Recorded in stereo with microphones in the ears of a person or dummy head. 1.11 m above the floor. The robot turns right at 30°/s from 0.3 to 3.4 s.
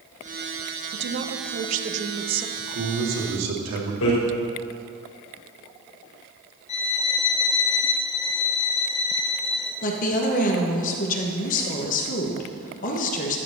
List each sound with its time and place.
0.9 s a woman speaking: 75° right, 0.9 m; by 2.5 s 30° right, 0.9 m
2.6 s a man speaking: 55° right (ahead or behind), 2 m; by 3.9 s 80° right, 2 m
4.0 s hammering: 80° left, 3 m
6.7 s a violin: 35° left (ahead or behind), 0.9 m
9.8 s a woman speaking: 45° left (ahead or behind), 1.4 m